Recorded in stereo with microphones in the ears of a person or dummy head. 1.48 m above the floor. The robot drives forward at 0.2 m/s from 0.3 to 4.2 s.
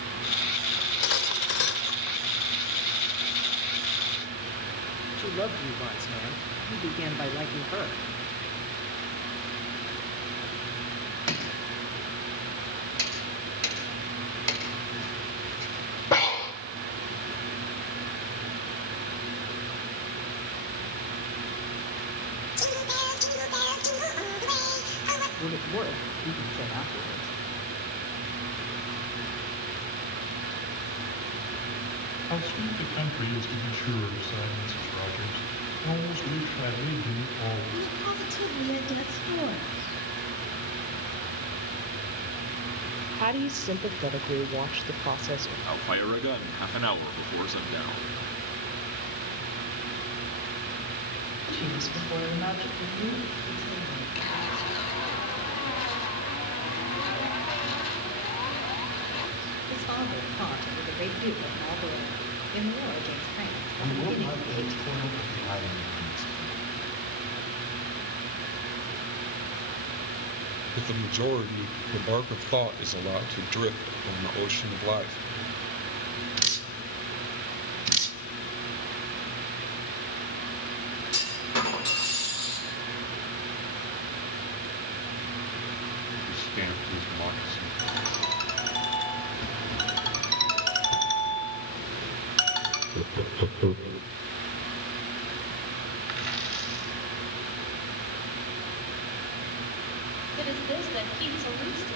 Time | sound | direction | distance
0.8 | cutlery clinking | 50° left (ahead or behind) | 0.9 m
5.2 | a man speaking | 10° right (ahead or behind) | 1.1 m
11.3 | chopping | 80° right | 6 m
16.1 | breathing | 10° left (ahead or behind) | 1.9 m
22.6 | singing | 20° right (ahead or behind) | 1.6 m
25.4 | a man speaking | centre (ahead or behind) | 1.5 m
32.3 | a man speaking | 25° left (ahead or behind) | 4 m
37.7 | a woman speaking | 50° right (ahead or behind) | 2 m
43.2 | a woman speaking | 40° right (ahead or behind) | 0.6 m
45.7 | a man speaking | 75° right (ahead or behind) | 0.8 m
51.5 | a woman speaking | 80° right | 7.5 m
52.8 | a woman speaking | 60° right (ahead or behind) | 6.5 m
54.1 | a zipper | 35° left (ahead or behind) | 2.5 m
59.7 | a woman speaking | 75° right (ahead or behind) | 2 m
63.8 | a man speaking | centre (ahead or behind) | 7 m
70.8 | a man speaking | 45° right (ahead or behind) | 0.8 m
76.4 | dripping | 65° right (ahead or behind) | 0.7 m
81.1 | a clunk | 70° right (ahead or behind) | 6 m
86.3 | a man speaking | 35° right (ahead or behind) | 2.5 m
87.8 | a ringtone | 65° right (ahead or behind) | 2 m
93.0 | laughter | 60° right (ahead or behind) | 0.5 m
96.1 | a dropped coin | 60° right (ahead or behind) | 2.5 m
100.4 | a woman speaking | 40° right (ahead or behind) | 7 m